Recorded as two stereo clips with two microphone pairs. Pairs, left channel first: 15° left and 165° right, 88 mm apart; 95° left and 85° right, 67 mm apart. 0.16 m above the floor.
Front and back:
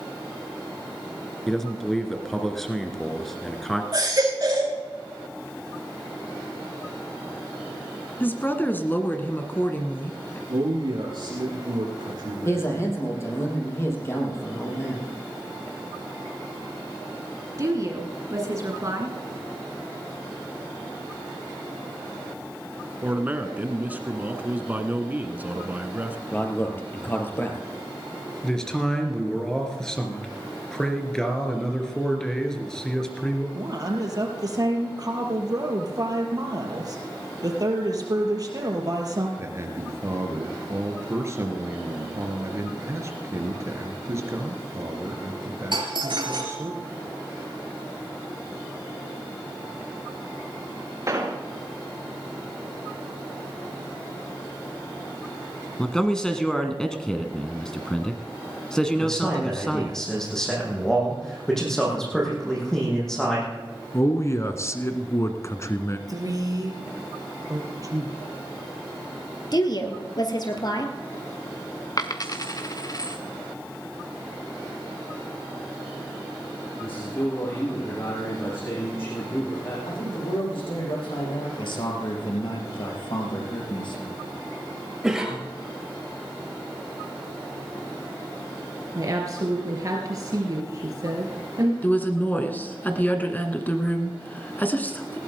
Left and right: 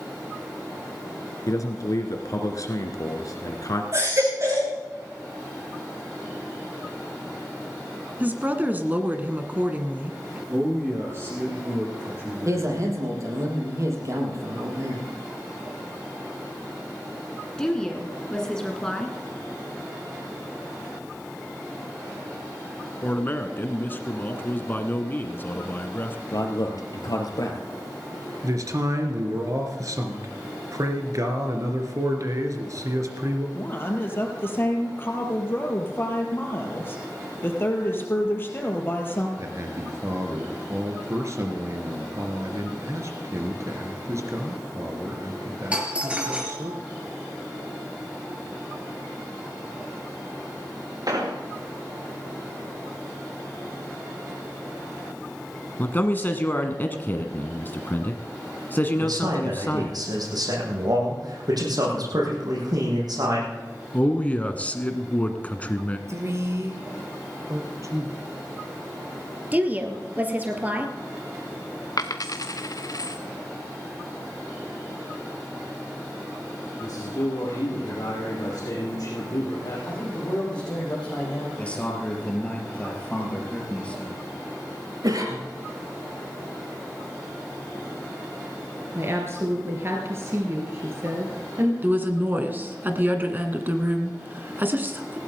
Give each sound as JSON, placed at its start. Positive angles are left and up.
{"t": 1.5, "sound": "a man speaking", "azimuth_deg": 100, "distance_m": 1.9}
{"t": 3.9, "sound": "a baby crying", "azimuth_deg": -120, "distance_m": 6.5}
{"t": 8.2, "sound": "a woman speaking", "azimuth_deg": -35, "distance_m": 1.6}
{"t": 10.5, "sound": "a man speaking", "azimuth_deg": -135, "distance_m": 5.0}
{"t": 12.4, "sound": "a man speaking", "azimuth_deg": -45, "distance_m": 5.0}
{"t": 17.6, "sound": "a woman speaking", "azimuth_deg": 170, "distance_m": 1.7}
{"t": 23.0, "sound": "a man speaking", "azimuth_deg": 135, "distance_m": 1.5}
{"t": 26.3, "sound": "a man speaking", "azimuth_deg": 80, "distance_m": 3.5}
{"t": 28.4, "sound": "a man speaking", "azimuth_deg": -65, "distance_m": 3.0}
{"t": 33.5, "sound": "a woman speaking", "azimuth_deg": 155, "distance_m": 4.0}
{"t": 39.4, "sound": "a man speaking", "azimuth_deg": -115, "distance_m": 3.0}
{"t": 45.7, "sound": "a doorbell", "azimuth_deg": -155, "distance_m": 3.5}
{"t": 51.1, "sound": "an explosion", "azimuth_deg": -110, "distance_m": 4.5}
{"t": 55.8, "sound": "a man speaking", "azimuth_deg": 90, "distance_m": 1.2}
{"t": 59.0, "sound": "a man speaking", "azimuth_deg": -70, "distance_m": 5.5}
{"t": 63.9, "sound": "a man speaking", "azimuth_deg": 40, "distance_m": 1.3}
{"t": 66.1, "sound": "a woman speaking", "azimuth_deg": -125, "distance_m": 3.5}
{"t": 67.5, "sound": "a man speaking", "azimuth_deg": -120, "distance_m": 3.0}
{"t": 69.5, "sound": "a woman speaking", "azimuth_deg": -20, "distance_m": 2.5}
{"t": 72.0, "sound": "a dropped coin", "azimuth_deg": 65, "distance_m": 1.3}
{"t": 76.8, "sound": "a man speaking", "azimuth_deg": 55, "distance_m": 6.0}
{"t": 79.9, "sound": "a man speaking", "azimuth_deg": 25, "distance_m": 9.5}
{"t": 81.6, "sound": "a man speaking", "azimuth_deg": 25, "distance_m": 4.0}
{"t": 85.0, "sound": "a cough", "azimuth_deg": -80, "distance_m": 3.5}
{"t": 89.0, "sound": "a woman speaking", "azimuth_deg": -125, "distance_m": 3.0}
{"t": 91.8, "sound": "a woman speaking", "azimuth_deg": -40, "distance_m": 1.8}